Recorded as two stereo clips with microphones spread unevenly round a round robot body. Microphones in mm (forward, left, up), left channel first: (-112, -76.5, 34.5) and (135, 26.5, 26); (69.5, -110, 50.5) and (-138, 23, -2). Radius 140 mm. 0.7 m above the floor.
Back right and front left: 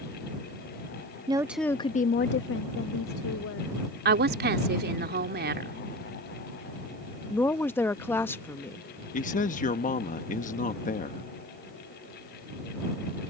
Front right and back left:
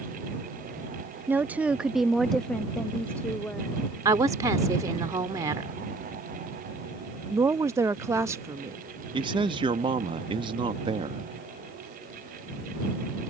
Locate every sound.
1.3 s a woman speaking: 85° left; by 3.9 s 120° right
4.0 s a woman speaking: 75° left
7.3 s a woman speaking: 125° left
9.1 s a man speaking: 170° left